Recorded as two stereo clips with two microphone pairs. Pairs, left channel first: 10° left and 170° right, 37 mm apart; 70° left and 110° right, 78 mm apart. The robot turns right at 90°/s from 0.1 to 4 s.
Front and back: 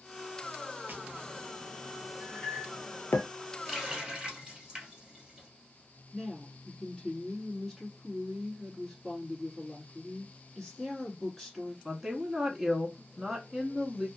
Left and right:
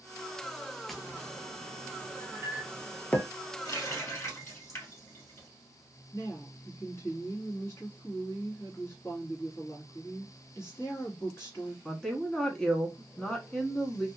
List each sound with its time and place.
0.9 s tapping: 155° left, 0.6 m; by 3.2 s 5° left, 0.6 m
2.2 s a clink: 80° right, 1.4 m; by 3.3 s 25° left, 1.4 m
3.6 s a running tap: 85° left, 1.8 m; by 5.5 s 115° left, 1.8 m
6.1 s a woman speaking: 85° left, 1.7 m
11.8 s a woman speaking: 125° left, 1.1 m